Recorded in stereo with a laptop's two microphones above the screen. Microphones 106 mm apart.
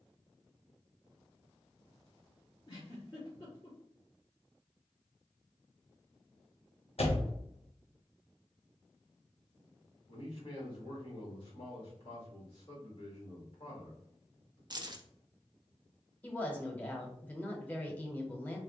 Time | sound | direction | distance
2.7 | a giggle | 35° left (ahead or behind) | 1.7 m
7.0 | a door slam | 65° left (ahead or behind) | 0.8 m
10.1 | a man speaking | 45° left (ahead or behind) | 1.5 m
14.7 | keys jangling | 40° right (ahead or behind) | 0.6 m
16.2 | a woman speaking | 15° left (ahead or behind) | 1.2 m